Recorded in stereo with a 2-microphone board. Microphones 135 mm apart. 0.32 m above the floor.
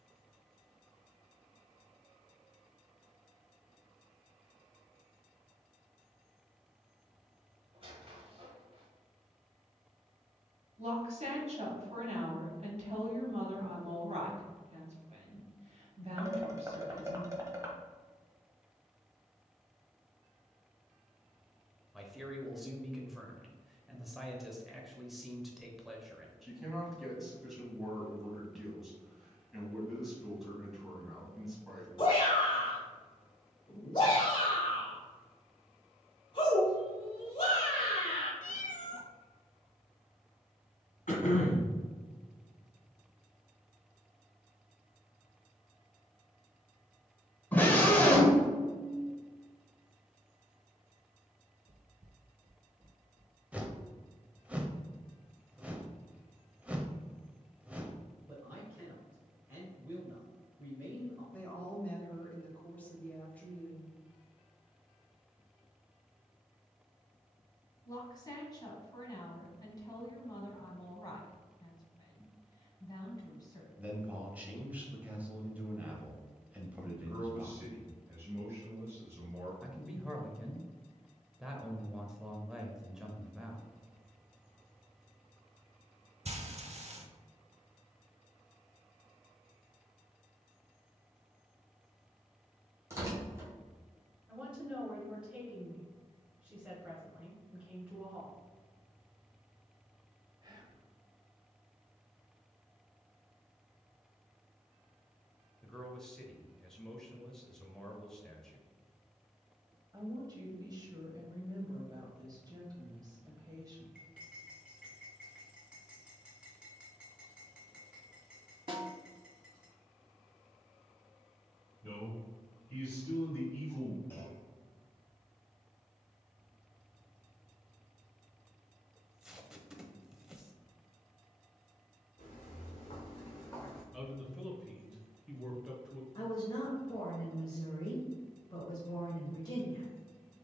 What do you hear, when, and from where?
7.7 s a squeak: 45° right (ahead or behind), 1.0 m
10.8 s a woman speaking: 55° right (ahead or behind), 1.8 m
16.2 s dishes clattering: 25° right (ahead or behind), 0.9 m
21.9 s a man speaking: centre (ahead or behind), 0.9 m
26.4 s a man speaking: centre (ahead or behind), 1.9 m
32.0 s a shout: 35° left (ahead or behind), 1.6 m
38.4 s a cat meowing: 75° left (ahead or behind), 0.7 m
41.1 s throat clearing: 70° left (ahead or behind), 1.1 m
47.5 s a scream: 15° left (ahead or behind), 1.2 m
51.7 s footsteps: 55° right (ahead or behind), 0.9 m; by 53.3 s 25° right (ahead or behind), 1.8 m
53.5 s a whoosh: 10° right (ahead or behind), 0.6 m
58.3 s a man speaking: 15° right (ahead or behind), 1.6 m
61.3 s a woman speaking: 10° left (ahead or behind), 1.3 m
67.8 s a woman speaking: 30° left (ahead or behind), 1.7 m
73.8 s a man speaking: 10° right (ahead or behind), 1.1 m
77.0 s a man speaking: 20° right (ahead or behind), 1.3 m
79.6 s a man speaking: 5° right (ahead or behind), 0.9 m
86.2 s frying: 55° right (ahead or behind), 0.6 m
92.9 s tearing paper: 20° right (ahead or behind), 1.8 m
94.3 s a woman speaking: 10° right (ahead or behind), 1.5 m
100.4 s whispering: 30° right (ahead or behind), 0.9 m
105.6 s a man speaking: 5° left (ahead or behind), 0.9 m
109.9 s a woman speaking: 30° right (ahead or behind), 1.3 m
114.0 s cutlery clinking: 10° right (ahead or behind), 1.7 m
118.7 s a snare drum: 40° right (ahead or behind), 1.1 m
121.8 s a man speaking: 10° left (ahead or behind), 1.9 m
124.1 s a clunk: 15° left (ahead or behind), 1.3 m
128.9 s tape being pulled: 5° right (ahead or behind), 0.7 m
132.2 s footsteps: 80° left, 1.9 m; by 133.8 s 10° left (ahead or behind), 2.5 m
133.9 s a man speaking: 5° right (ahead or behind), 1.1 m
136.2 s a woman speaking: 30° left (ahead or behind), 1.4 m